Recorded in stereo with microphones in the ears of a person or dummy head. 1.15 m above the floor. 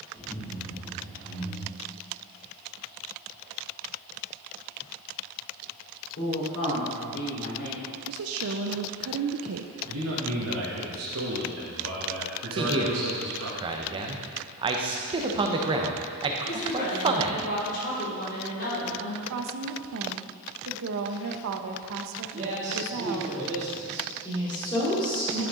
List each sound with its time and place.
0.1 s laughter: 15° left (ahead or behind), 2.5 m
6.2 s a man speaking: 60° left (ahead or behind), 3.5 m
8.1 s a woman speaking: 65° right (ahead or behind), 0.6 m
9.9 s a man speaking: 75° right (ahead or behind), 2 m
12.5 s a man speaking: 25° right (ahead or behind), 0.9 m
16.4 s a woman speaking: 50° left (ahead or behind), 3.5 m
19.2 s a woman speaking: 60° right (ahead or behind), 0.9 m
22.3 s a man speaking: 35° right (ahead or behind), 2.5 m
24.2 s a woman speaking: 25° left (ahead or behind), 3.5 m